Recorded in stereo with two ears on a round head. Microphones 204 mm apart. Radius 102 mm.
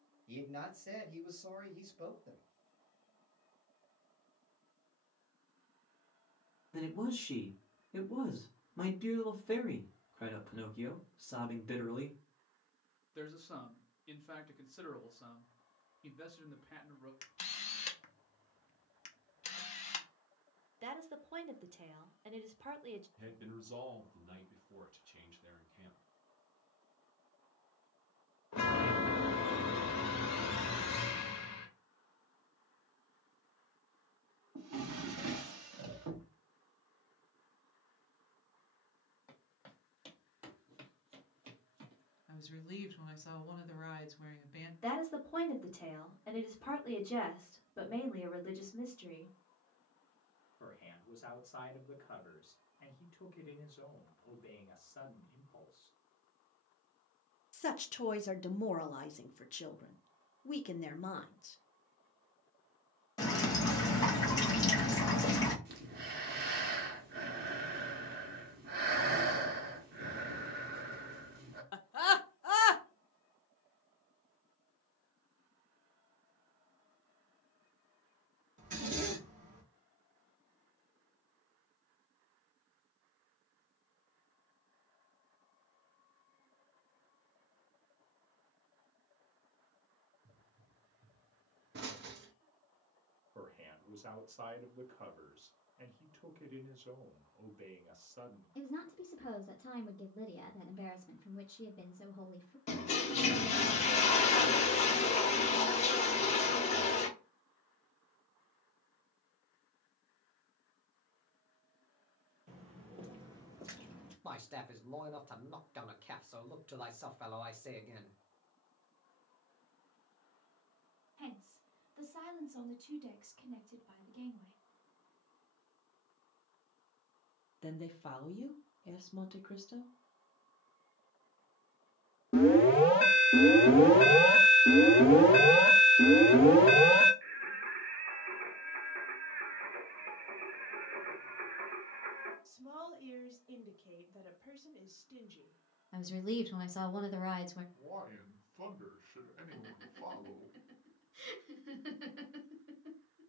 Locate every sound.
0.3 s a man speaking: 35° right (ahead or behind), 1.3 m
6.7 s a man speaking: 5° left (ahead or behind), 1.0 m
13.2 s a man speaking: centre (ahead or behind), 1.1 m
17.2 s a camera shutter: 30° left (ahead or behind), 0.5 m
20.8 s a woman speaking: 30° right (ahead or behind), 0.5 m
23.2 s a man speaking: 40° right (ahead or behind), 1.5 m
28.5 s a chime: 75° left (ahead or behind), 1.0 m
34.5 s a drawer: 75° right (ahead or behind), 0.7 m
39.3 s footsteps: 15° left (ahead or behind), 1.8 m; by 42.2 s 50° right (ahead or behind), 1.5 m
42.3 s a woman speaking: 50° left (ahead or behind), 0.9 m
44.8 s a woman speaking: 15° left (ahead or behind), 1.3 m
50.6 s a man speaking: 45° left (ahead or behind), 0.9 m
57.5 s a woman speaking: 35° left (ahead or behind), 0.5 m
63.2 s dripping: 15° left (ahead or behind), 0.8 m
65.7 s breathing: 45° right (ahead or behind), 0.6 m
71.7 s a scream: 75° left (ahead or behind), 0.5 m
78.6 s a zipper: 35° right (ahead or behind), 0.9 m
90.2 s a pop: 45° right (ahead or behind), 0.6 m
93.3 s a man speaking: 30° right (ahead or behind), 0.9 m
98.5 s a woman speaking: 20° left (ahead or behind), 0.8 m
102.7 s a toilet flushing: 30° left (ahead or behind), 0.6 m
112.5 s footsteps: 30° right (ahead or behind), 1.1 m; by 114.1 s 5° right (ahead or behind), 1.1 m
114.2 s a man speaking: 10° right (ahead or behind), 0.7 m
121.2 s a woman speaking: 65° right (ahead or behind), 1.4 m
127.6 s a woman speaking: 25° left (ahead or behind), 0.6 m
132.3 s an alarm: 25° left (ahead or behind), 1.1 m
137.2 s singing: 45° right (ahead or behind), 1.4 m
142.4 s a woman speaking: 15° right (ahead or behind), 1.0 m
145.9 s a woman speaking: 20° left (ahead or behind), 0.7 m
147.7 s a man speaking: 35° right (ahead or behind), 1.4 m
149.5 s laughter: 55° right (ahead or behind), 1.7 m